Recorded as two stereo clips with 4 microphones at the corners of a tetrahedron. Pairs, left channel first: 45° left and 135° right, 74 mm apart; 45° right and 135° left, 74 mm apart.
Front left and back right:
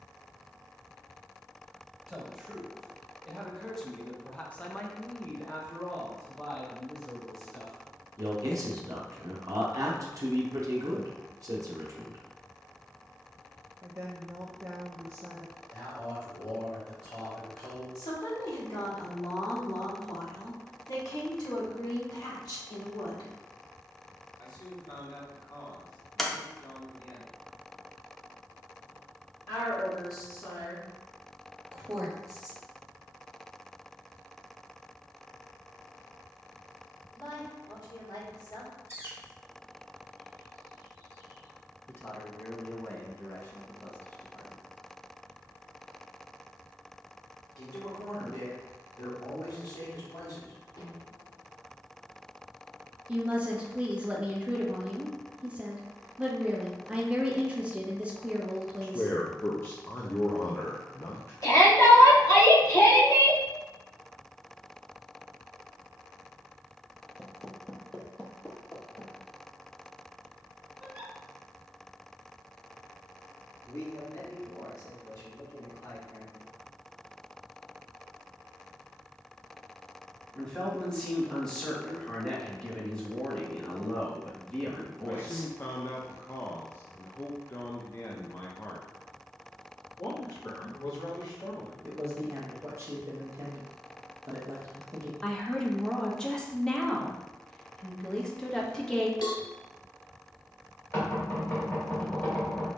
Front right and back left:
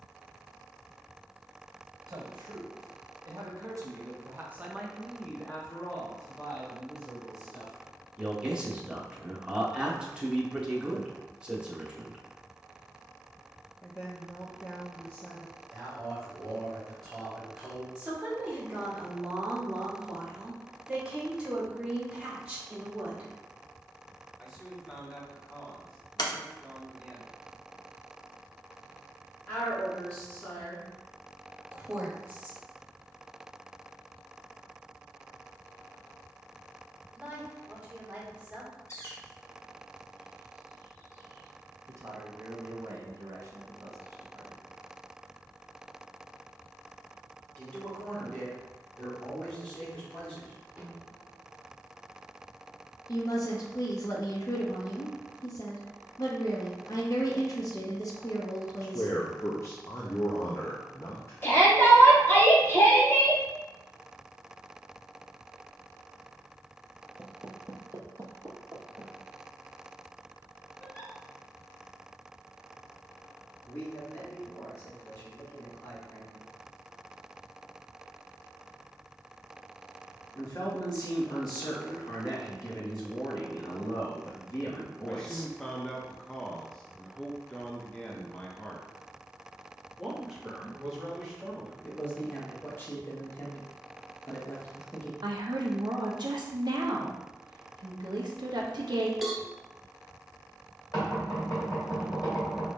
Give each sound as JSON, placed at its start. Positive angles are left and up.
{"t": 2.1, "sound": "a man speaking", "azimuth_deg": 145, "distance_m": 1.8}
{"t": 8.2, "sound": "a man speaking", "azimuth_deg": -150, "distance_m": 0.9}
{"t": 13.8, "sound": "a woman speaking", "azimuth_deg": -95, "distance_m": 0.5}
{"t": 15.7, "sound": "a man speaking", "azimuth_deg": 40, "distance_m": 1.7}
{"t": 17.9, "sound": "a woman speaking", "azimuth_deg": 60, "distance_m": 2.0}
{"t": 24.4, "sound": "a man speaking", "azimuth_deg": 45, "distance_m": 1.8}
{"t": 26.2, "sound": "a sliding door", "azimuth_deg": -40, "distance_m": 0.7}
{"t": 29.5, "sound": "a woman speaking", "azimuth_deg": 25, "distance_m": 1.8}
{"t": 31.7, "sound": "a woman speaking", "azimuth_deg": -170, "distance_m": 1.0}
{"t": 37.1, "sound": "a woman speaking", "azimuth_deg": 65, "distance_m": 2.0}
{"t": 38.9, "sound": "a bird", "azimuth_deg": -85, "distance_m": 1.4}
{"t": 41.9, "sound": "a man speaking", "azimuth_deg": 100, "distance_m": 1.1}
{"t": 47.6, "sound": "a man speaking", "azimuth_deg": 30, "distance_m": 2.0}
{"t": 50.8, "sound": "a snare drum", "azimuth_deg": 60, "distance_m": 1.7}
{"t": 53.1, "sound": "a woman speaking", "azimuth_deg": -65, "distance_m": 1.0}
{"t": 58.8, "sound": "a man speaking", "azimuth_deg": -5, "distance_m": 0.6}
{"t": 61.4, "sound": "a shout", "azimuth_deg": 10, "distance_m": 2.5}
{"t": 67.2, "sound": "footsteps", "azimuth_deg": 175, "distance_m": 0.9}
{"t": 70.8, "sound": "a giggle", "azimuth_deg": -70, "distance_m": 1.0}
{"t": 73.6, "sound": "a man speaking", "azimuth_deg": 5, "distance_m": 1.9}
{"t": 80.3, "sound": "a man speaking", "azimuth_deg": -30, "distance_m": 1.9}
{"t": 85.1, "sound": "a man speaking", "azimuth_deg": 25, "distance_m": 0.5}
{"t": 90.0, "sound": "a man speaking", "azimuth_deg": 50, "distance_m": 1.7}
{"t": 91.8, "sound": "a man speaking", "azimuth_deg": -95, "distance_m": 1.2}
{"t": 95.2, "sound": "a woman speaking", "azimuth_deg": 125, "distance_m": 0.9}
{"t": 99.2, "sound": "a cowbell", "azimuth_deg": 45, "distance_m": 0.8}
{"t": 100.9, "sound": "knocking", "azimuth_deg": -10, "distance_m": 2.0}